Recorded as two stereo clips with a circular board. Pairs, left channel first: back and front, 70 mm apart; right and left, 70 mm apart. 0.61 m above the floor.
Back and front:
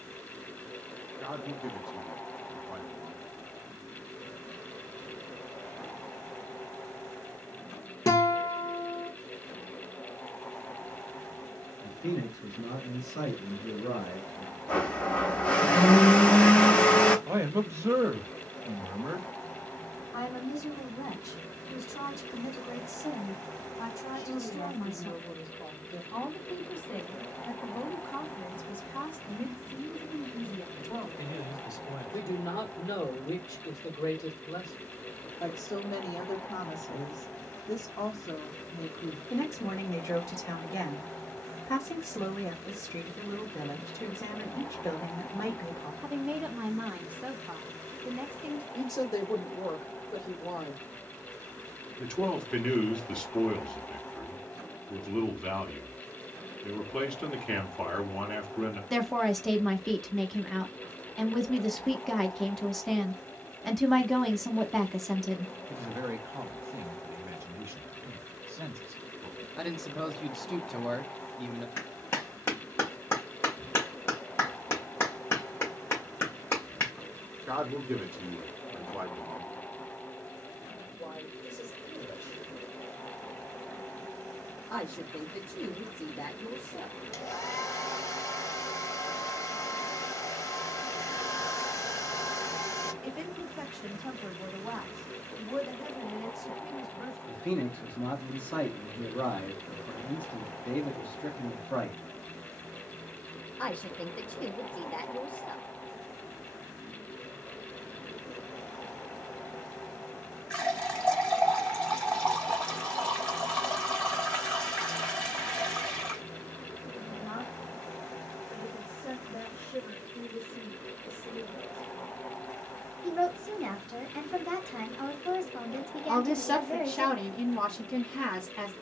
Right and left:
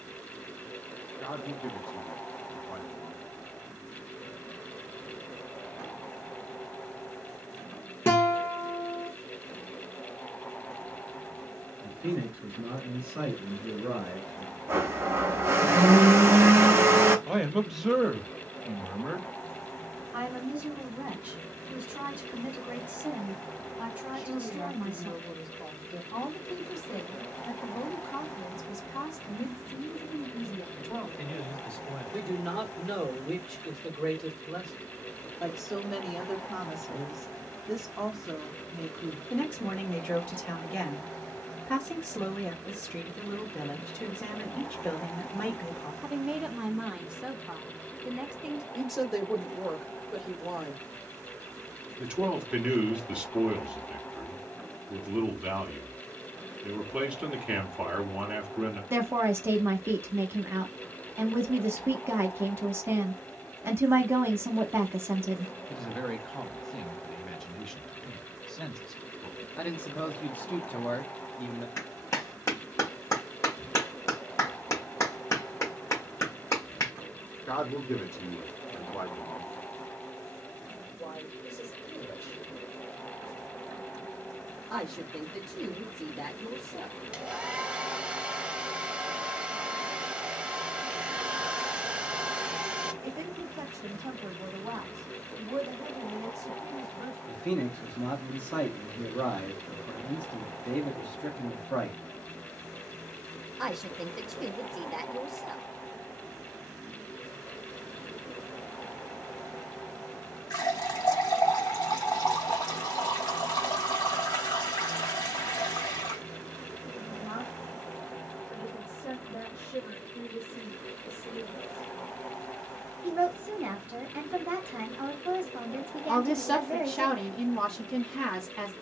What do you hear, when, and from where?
1.2 s a man speaking: 60° right, 0.6 m
8.1 s a guitar: 145° right, 0.8 m
11.8 s a man speaking: 155° left, 1.8 m
14.7 s a blender: 120° left, 0.7 m
17.3 s a man speaking: 5° left, 0.7 m
20.1 s a woman speaking: 155° left, 1.4 m
24.1 s a woman speaking: 170° left, 1.7 m
26.1 s a woman speaking: 120° right, 1.2 m
30.8 s a man speaking: 165° right, 2 m
32.1 s a man speaking: 170° right, 1.7 m
35.4 s a woman speaking: 175° left, 1.0 m
39.3 s a woman speaking: 150° right, 1.7 m
46.0 s a woman speaking: 30° left, 0.7 m
48.7 s a woman speaking: 175° left, 1.3 m
52.0 s a man speaking: 135° left, 1.1 m
58.9 s a woman speaking: 100° left, 0.6 m
65.7 s a man speaking: 15° right, 0.9 m
69.6 s a man speaking: 95° right, 0.7 m
71.8 s a clap: 130° right, 1.3 m
77.5 s a man speaking: 60° right, 1.6 m
81.0 s a man speaking: 140° right, 2 m
84.7 s a woman speaking: 160° right, 1.0 m
87.1 s a hair dryer: 160° left, 0.5 m
93.0 s a woman speaking: 90° left, 0.9 m
97.3 s a man speaking: 135° right, 1.3 m
103.6 s a woman speaking: 165° left, 0.6 m
110.5 s a running tap: 105° right, 1.5 m
117.0 s a woman speaking: 135° right, 1.4 m
123.0 s a woman speaking: 115° left, 1.3 m
126.1 s a woman speaking: 145° right, 1.1 m